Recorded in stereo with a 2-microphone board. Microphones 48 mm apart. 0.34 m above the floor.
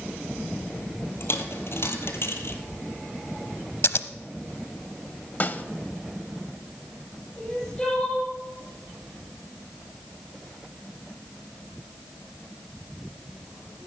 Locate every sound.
1.2 s a dropped coin: 60° left (ahead or behind), 1.6 m
3.8 s scissors: 65° left (ahead or behind), 0.7 m
5.4 s a snare drum: 40° left (ahead or behind), 0.8 m
7.4 s crying: 15° left (ahead or behind), 8 m